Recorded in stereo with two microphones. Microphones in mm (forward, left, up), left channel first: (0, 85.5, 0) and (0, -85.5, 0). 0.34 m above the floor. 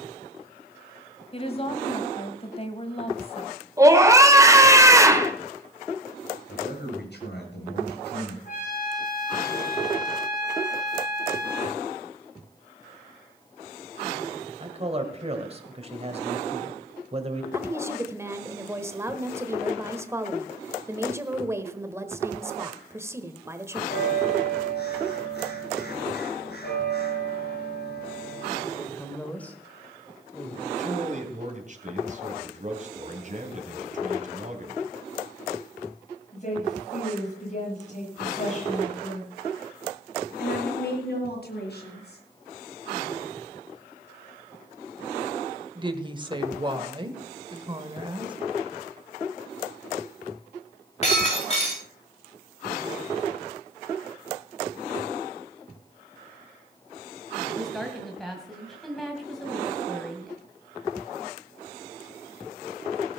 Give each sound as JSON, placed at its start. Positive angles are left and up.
{"t": 1.3, "sound": "a woman speaking", "side_deg": 35, "distance_m": 1.6}
{"t": 3.8, "sound": "a scream", "side_deg": -20, "distance_m": 1.4}
{"t": 6.5, "sound": "a man speaking", "side_deg": 80, "distance_m": 6.5}
{"t": 8.4, "sound": "a trumpet", "side_deg": 50, "distance_m": 5.5}
{"t": 14.6, "sound": "a man speaking", "side_deg": -35, "distance_m": 1.9}
{"t": 17.5, "sound": "a woman speaking", "side_deg": -15, "distance_m": 1.1}
{"t": 23.9, "sound": "a bell", "side_deg": 70, "distance_m": 4.5}
{"t": 28.7, "sound": "a woman speaking", "side_deg": 10, "distance_m": 1.4}
{"t": 30.8, "sound": "a man speaking", "side_deg": -45, "distance_m": 2.5}
{"t": 36.3, "sound": "a woman speaking", "side_deg": 45, "distance_m": 9.0}
{"t": 40.4, "sound": "a woman speaking", "side_deg": 70, "distance_m": 7.0}
{"t": 45.8, "sound": "a woman speaking", "side_deg": -25, "distance_m": 1.2}
{"t": 51.0, "sound": "breaking glass", "side_deg": 40, "distance_m": 7.0}
{"t": 57.5, "sound": "a woman speaking", "side_deg": 0, "distance_m": 1.8}